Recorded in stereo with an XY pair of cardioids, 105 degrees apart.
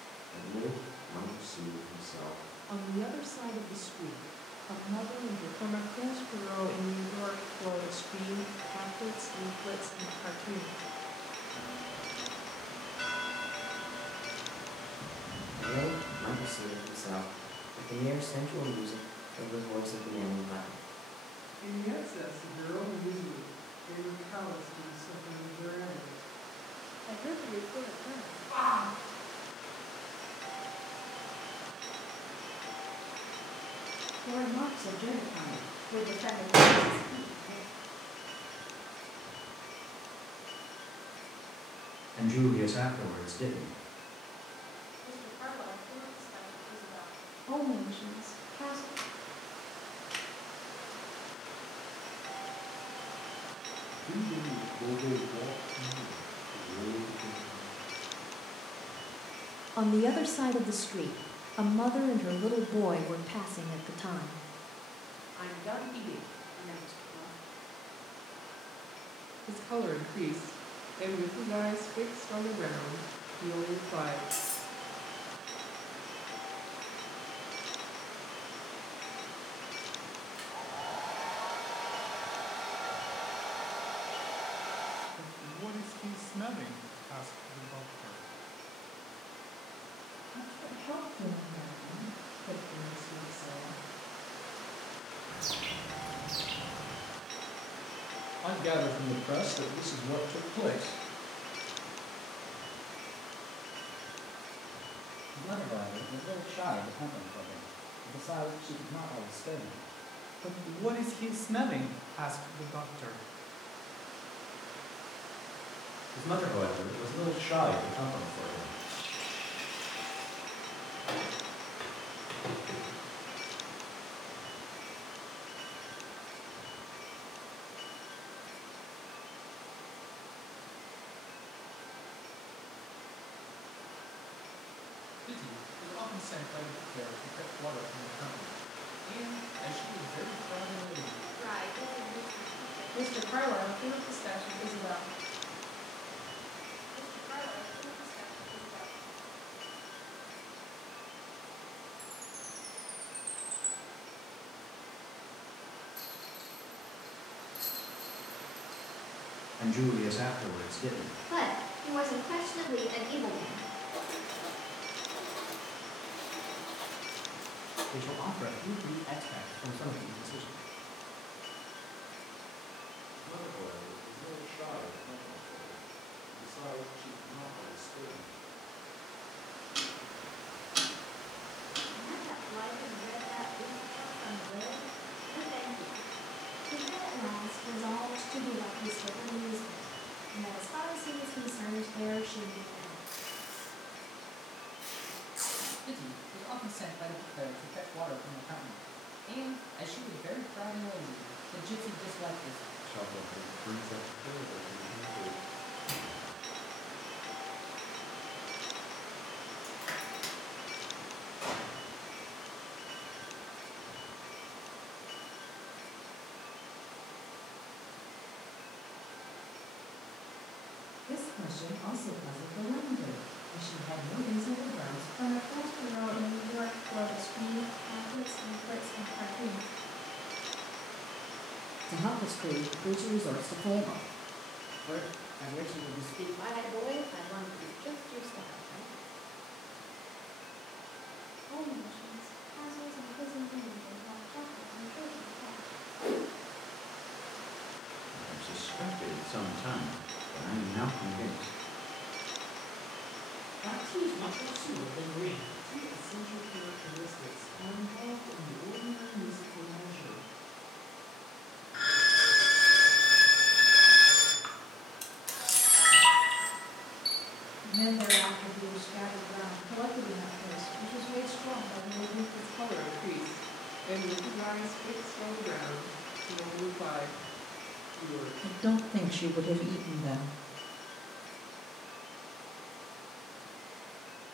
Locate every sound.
0.3 s a man speaking: 65° left, 1.5 m
2.7 s a woman speaking: 50° right, 0.6 m
5.6 s a woman speaking: 25° left, 0.7 m
11.6 s a bell: 5° left, 0.6 m
15.6 s a man speaking: 45° left, 1.0 m
21.6 s a woman speaking: 65° left, 1.5 m
27.1 s a woman speaking: 10° right, 0.7 m
28.5 s a shout: 65° left, 1.3 m
34.2 s a woman speaking: 70° left, 1.7 m
36.5 s a gunshot: 60° right, 0.6 m
42.2 s a man speaking: 10° left, 0.9 m
45.0 s a woman speaking: 65° left, 1.5 m
47.5 s a woman speaking: 60° left, 1.4 m
49.0 s a camera shutter: straight ahead, 0.6 m
53.9 s a man speaking: 60° left, 1.3 m
59.8 s a woman speaking: 20° left, 0.5 m
65.3 s a woman speaking: 55° left, 0.9 m
69.5 s a woman speaking: 50° right, 0.7 m
74.3 s cutlery clinking: 50° left, 1.1 m
80.3 s a hair dryer: 15° right, 1.2 m
85.2 s a man speaking: 20° right, 0.6 m
90.3 s a woman speaking: 70° left, 1.7 m
95.3 s a bird: 70° right, 0.6 m
98.4 s a man speaking: 60° left, 0.7 m
105.3 s a man speaking: 55° left, 1.4 m
110.4 s a man speaking: 25° right, 0.7 m
116.2 s a man speaking: 70° left, 1.2 m
118.8 s a running tap: 25° left, 1.0 m
135.3 s a man speaking: 35° left, 1.1 m
141.2 s a woman speaking: 30° right, 0.8 m
142.9 s a woman speaking: 60° left, 1.3 m
146.9 s a woman speaking: 65° left, 1.5 m
152.0 s a chime: 30° right, 0.9 m
156.0 s a rattle: 40° left, 0.5 m
159.6 s a man speaking: 15° left, 0.8 m
161.3 s a woman speaking: 55° left, 1.1 m
163.9 s writing: 35° left, 1.0 m
167.9 s a man speaking: 65° left, 0.7 m
173.2 s a man speaking: 70° left, 1.8 m
179.8 s ticking: 45° right, 0.8 m
181.9 s a woman speaking: 65° right, 0.6 m
186.7 s a woman speaking: 15° right, 1.2 m
193.1 s tape being pulled: 25° left, 0.9 m
195.9 s a man speaking: 20° right, 1.2 m
202.8 s a man speaking: 45° left, 0.8 m
205.9 s a microwave: straight ahead, 1.1 m
209.6 s crushing: 60° left, 1.4 m
211.4 s a gunshot: 65° left, 1.7 m
221.1 s a woman speaking: 55° left, 1.3 m
225.2 s a woman speaking: 50° left, 1.2 m
231.9 s a woman speaking: 25° right, 0.5 m
234.8 s a man speaking: 25° left, 0.5 m
236.4 s a woman speaking: 10° right, 1.0 m
241.5 s a woman speaking: 65° left, 1.6 m
246.0 s a whoosh: 55° left, 1.3 m
248.1 s a man speaking: 15° left, 0.9 m
253.6 s a man speaking: 60° left, 1.2 m
255.6 s a woman speaking: 55° left, 1.1 m
261.7 s a violin: 65° left, 0.5 m
264.4 s a camera shutter: 20° left, 0.8 m
267.6 s a woman speaking: 65° left, 1.5 m
272.4 s a woman speaking: 65° left, 0.9 m
278.4 s a woman speaking: straight ahead, 0.6 m